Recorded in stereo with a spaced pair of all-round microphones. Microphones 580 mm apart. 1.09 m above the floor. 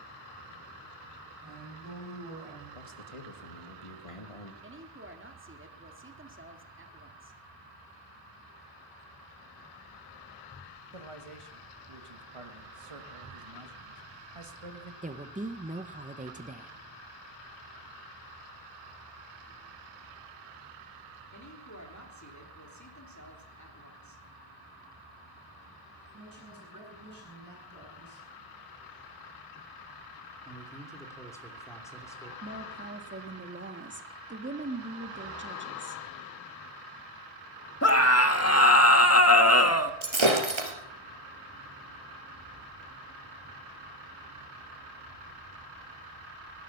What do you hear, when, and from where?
1.4 s a man speaking: 15° right (ahead or behind), 7.5 m
2.8 s a man speaking: 65° left (ahead or behind), 2 m
4.6 s a woman speaking: 20° right (ahead or behind), 1.9 m
10.9 s a man speaking: 60° right (ahead or behind), 1.8 m
15.0 s a woman speaking: 15° right (ahead or behind), 0.9 m
21.3 s a woman speaking: 30° left (ahead or behind), 3 m
26.1 s a woman speaking: 30° right (ahead or behind), 9.5 m
30.4 s a man speaking: 5° left (ahead or behind), 3 m
32.4 s a woman speaking: 20° right (ahead or behind), 1.5 m
37.8 s a scream: 25° left (ahead or behind), 1.8 m
40.0 s breaking glass: 50° right (ahead or behind), 3 m